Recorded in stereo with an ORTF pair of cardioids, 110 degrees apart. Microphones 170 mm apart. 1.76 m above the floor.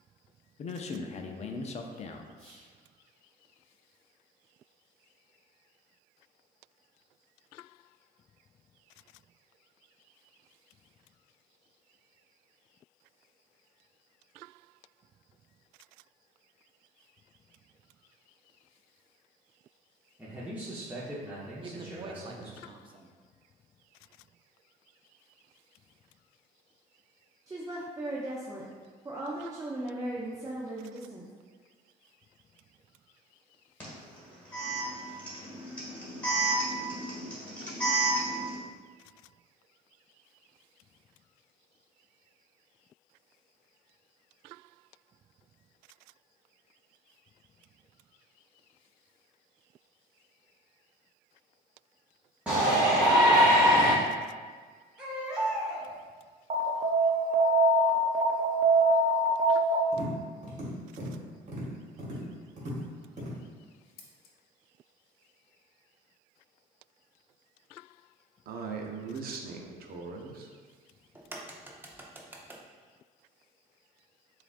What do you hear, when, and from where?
0.6 s a man speaking: 40° left, 0.5 m
2.4 s whispering: 5° left, 1.3 m
20.2 s a man speaking: 10° right, 0.8 m
21.6 s a woman speaking: 30° right, 0.6 m
27.5 s a woman speaking: 20° right, 0.6 m
33.8 s an alarm: 10° left, 1.8 m
52.5 s a shout: 5° right, 1.1 m
55.0 s a baby crying: 5° right, 1.9 m
56.5 s an alarm: 45° right, 0.5 m
59.9 s tapping: 45° right, 1.8 m
64.0 s scissors: 60° left, 0.7 m
68.5 s a man speaking: 60° right, 0.7 m
71.2 s a crack: 10° right, 0.6 m